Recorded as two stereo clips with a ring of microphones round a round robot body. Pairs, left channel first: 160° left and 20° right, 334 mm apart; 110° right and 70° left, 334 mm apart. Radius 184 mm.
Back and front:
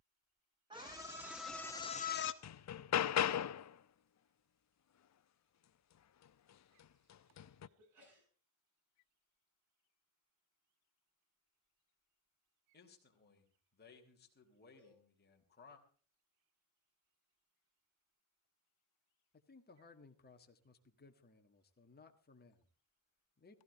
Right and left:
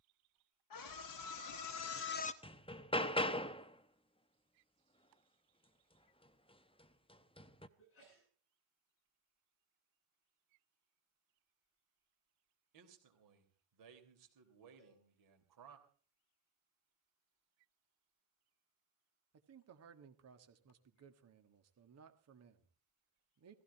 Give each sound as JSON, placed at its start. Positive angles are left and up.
{"t": 0.7, "sound": "a scream", "azimuth_deg": -100, "distance_m": 1.8}
{"t": 2.4, "sound": "hammering", "azimuth_deg": 175, "distance_m": 0.7}
{"t": 7.8, "sound": "a sneeze", "azimuth_deg": -60, "distance_m": 9.5}
{"t": 12.7, "sound": "a man speaking", "azimuth_deg": 95, "distance_m": 3.0}
{"t": 14.8, "sound": "a cowbell", "azimuth_deg": -50, "distance_m": 9.0}
{"t": 19.3, "sound": "a man speaking", "azimuth_deg": 100, "distance_m": 1.6}